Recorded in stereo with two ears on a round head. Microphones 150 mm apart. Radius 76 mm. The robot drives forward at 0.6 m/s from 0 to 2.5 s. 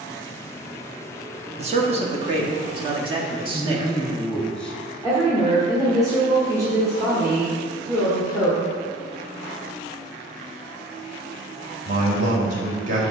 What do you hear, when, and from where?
1.6 s a man speaking: 40° right (ahead or behind), 1.0 m; by 4.0 s 35° right (ahead or behind), 1.3 m
3.4 s a man speaking: 5° left (ahead or behind), 1.3 m
5.0 s a woman speaking: 20° right (ahead or behind), 1.7 m
11.8 s a man speaking: 55° right (ahead or behind), 2 m